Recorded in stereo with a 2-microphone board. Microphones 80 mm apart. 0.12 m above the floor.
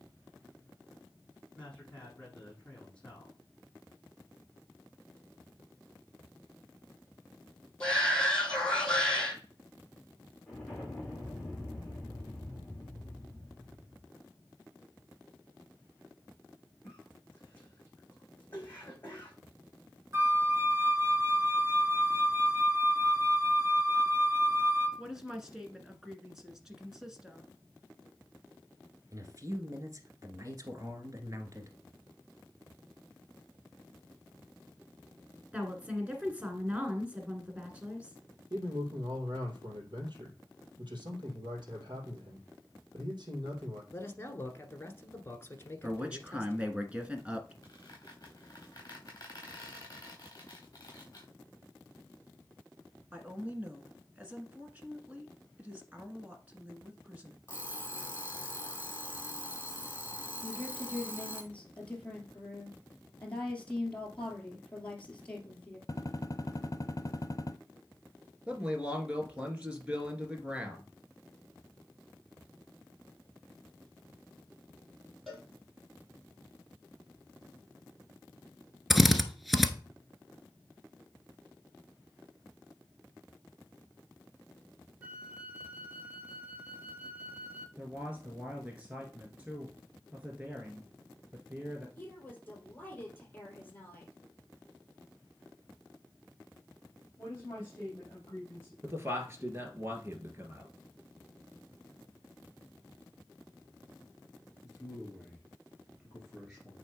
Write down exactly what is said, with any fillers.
Master Tad read the trail himself. What is my statement of grievances to consist of? In a few minutes, the knights were armed and mounted. Thou wilt sing a different song anon, said one of the bachelors. He had been looking all around for an adventure, which is something he liked to have happen to him, but he had seen nothing like. Let us now look at the rest of the books which make for which crime they were given up. I only know, as unfortunately, it is our lot to live with prisoners. You drifted your dominions a different Peru, and I esteemed all poverty for life's estate with you. Suddenly, Longbill plunged his bill into the ground. There was the wild excitement, too, of the daring, the fear that Peter was delighted to air his knife. What is my statement of grievances? But the fox did not want him to come out. Let's move away. Go for a swim.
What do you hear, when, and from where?
1.5 s a man speaking: 10° left (ahead or behind), 6 m
7.8 s a shout: 10° left (ahead or behind), 6 m
10.5 s an explosion: 5° left (ahead or behind), 4 m
16.8 s a cough: 25° left (ahead or behind), 6.5 m
20.1 s a flute: 35° right (ahead or behind), 0.8 m
25.0 s a woman speaking: 5° right (ahead or behind), 1.3 m
29.1 s a man speaking: 45° right (ahead or behind), 1.4 m
35.5 s a woman speaking: 15° right (ahead or behind), 1.7 m
38.5 s a man speaking: 70° right (ahead or behind), 3 m
43.9 s a man speaking: 30° left (ahead or behind), 1.3 m
45.8 s a man speaking: 15° right (ahead or behind), 1.3 m
47.6 s a squeak: 40° left (ahead or behind), 3.5 m
53.1 s a woman speaking: 20° right (ahead or behind), 1.3 m
57.5 s an alarm clock: 35° left (ahead or behind), 1.6 m
60.4 s a woman speaking: 15° left (ahead or behind), 2.5 m
65.9 s a gunshot: 45° left (ahead or behind), 0.7 m
68.5 s a man speaking: 15° right (ahead or behind), 2 m
75.3 s a cowbell: centre (ahead or behind), 3 m
78.9 s a drill: centre (ahead or behind), 0.8 m
85.0 s a flute: 20° right (ahead or behind), 0.7 m
87.8 s a man speaking: 20° right (ahead or behind), 1.7 m
92.0 s a woman speaking: 25° left (ahead or behind), 3 m
97.2 s a woman speaking: 30° left (ahead or behind), 4 m
98.8 s a man speaking: 35° right (ahead or behind), 2.0 m
104.6 s a man speaking: 10° right (ahead or behind), 2 m